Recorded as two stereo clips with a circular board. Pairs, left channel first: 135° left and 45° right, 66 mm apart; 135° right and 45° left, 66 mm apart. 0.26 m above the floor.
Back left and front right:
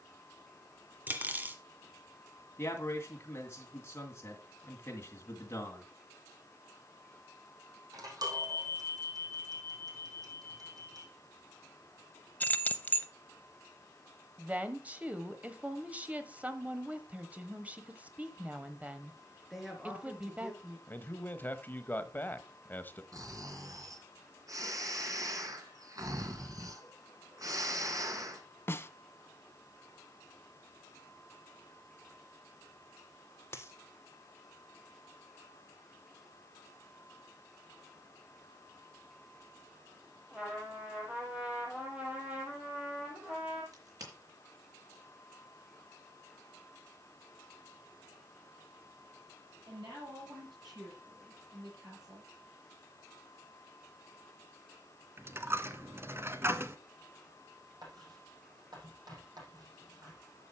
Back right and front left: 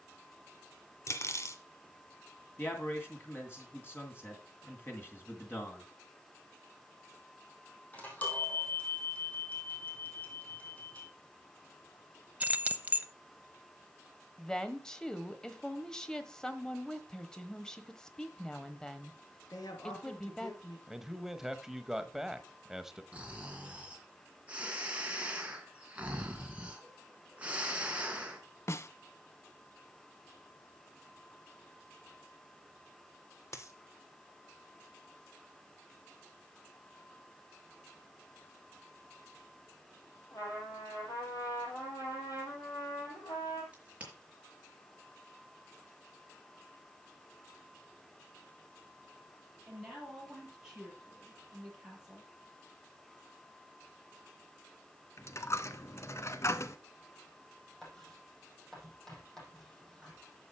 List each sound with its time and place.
1.1 s cutlery clinking: 105° right, 1.3 m
2.6 s a man speaking: straight behind, 2.5 m
7.9 s a chime: 70° right, 3.5 m
12.4 s keys jangling: 90° left, 0.7 m
14.4 s a woman speaking: 70° right, 1.1 m
19.5 s a woman speaking: 130° right, 3.5 m
20.9 s a man speaking: 120° left, 1.0 m
23.1 s snoring: 25° right, 2.0 m
28.7 s a snare drum: 175° right, 0.6 m
33.5 s a dropped coin: 175° right, 1.2 m
40.3 s a trumpet: 115° right, 5.5 m
43.7 s a crack: 20° right, 4.5 m
49.7 s a woman speaking: 35° right, 7.5 m
55.2 s a dropped coin: 95° right, 0.8 m
57.8 s writing: 55° right, 8 m